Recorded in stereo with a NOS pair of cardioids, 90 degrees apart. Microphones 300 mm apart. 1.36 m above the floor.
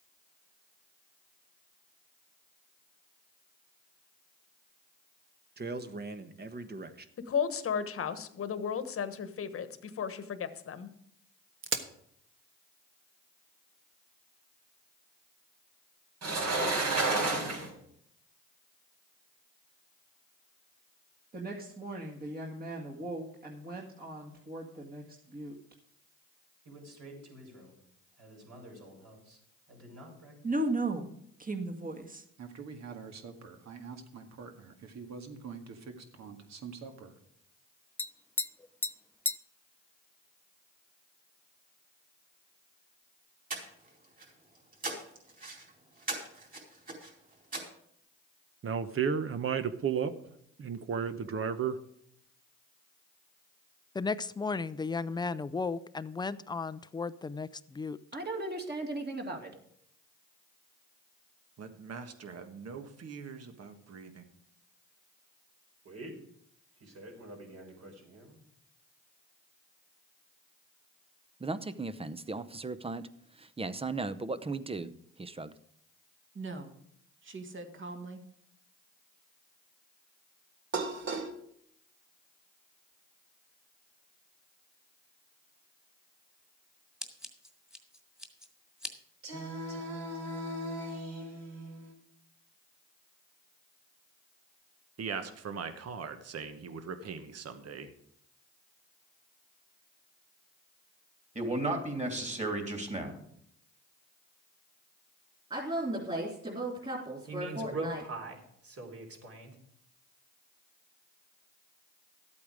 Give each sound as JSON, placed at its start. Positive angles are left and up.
{"t": 5.6, "sound": "a man speaking", "azimuth_deg": -35, "distance_m": 1.3}
{"t": 7.2, "sound": "a woman speaking", "azimuth_deg": 50, "distance_m": 1.3}
{"t": 11.6, "sound": "a crack", "azimuth_deg": -45, "distance_m": 1.3}
{"t": 16.2, "sound": "a sliding door", "azimuth_deg": -60, "distance_m": 4.5}
{"t": 21.3, "sound": "a woman speaking", "azimuth_deg": -30, "distance_m": 1.9}
{"t": 26.6, "sound": "a man speaking", "azimuth_deg": -65, "distance_m": 5.5}
{"t": 30.4, "sound": "a woman speaking", "azimuth_deg": -30, "distance_m": 1.8}
{"t": 32.4, "sound": "a man speaking", "azimuth_deg": -65, "distance_m": 1.9}
{"t": 38.0, "sound": "tapping", "azimuth_deg": 5, "distance_m": 0.5}
{"t": 43.5, "sound": "breathing", "azimuth_deg": -30, "distance_m": 4.5}
{"t": 48.6, "sound": "a man speaking", "azimuth_deg": -45, "distance_m": 0.8}
{"t": 54.0, "sound": "a woman speaking", "azimuth_deg": 15, "distance_m": 0.5}
{"t": 58.1, "sound": "a woman speaking", "azimuth_deg": -35, "distance_m": 2.5}
{"t": 61.6, "sound": "a man speaking", "azimuth_deg": -55, "distance_m": 1.6}
{"t": 65.8, "sound": "a man speaking", "azimuth_deg": -60, "distance_m": 4.5}
{"t": 71.4, "sound": "a man speaking", "azimuth_deg": -20, "distance_m": 0.7}
{"t": 76.3, "sound": "a woman speaking", "azimuth_deg": -40, "distance_m": 1.9}
{"t": 80.7, "sound": "dishes clattering", "azimuth_deg": -40, "distance_m": 2.5}
{"t": 87.0, "sound": "scissors", "azimuth_deg": 0, "distance_m": 2.0}
{"t": 89.2, "sound": "singing", "azimuth_deg": -65, "distance_m": 4.0}
{"t": 95.0, "sound": "a man speaking", "azimuth_deg": -55, "distance_m": 1.2}
{"t": 101.3, "sound": "a man speaking", "azimuth_deg": -25, "distance_m": 3.0}
{"t": 105.5, "sound": "a woman speaking", "azimuth_deg": -20, "distance_m": 3.5}
{"t": 107.3, "sound": "a man speaking", "azimuth_deg": -50, "distance_m": 3.0}